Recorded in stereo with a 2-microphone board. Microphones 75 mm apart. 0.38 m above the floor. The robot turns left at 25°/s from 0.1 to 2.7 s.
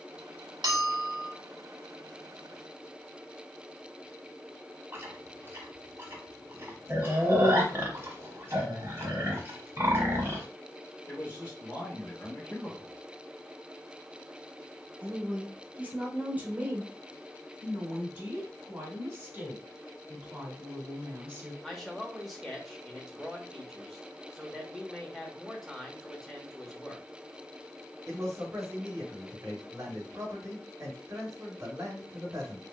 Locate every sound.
0.6 s a bell: 75° right (ahead or behind), 0.6 m; by 1.3 s 60° right (ahead or behind), 0.6 m
4.9 s chewing: 35° right (ahead or behind), 0.9 m
11.1 s a man speaking: 25° left (ahead or behind), 1.7 m
15.0 s a woman speaking: 25° right (ahead or behind), 0.9 m
17.6 s a woman speaking: 25° right (ahead or behind), 1.3 m
21.6 s a man speaking: centre (ahead or behind), 0.9 m
28.1 s a man speaking: 45° right (ahead or behind), 1.3 m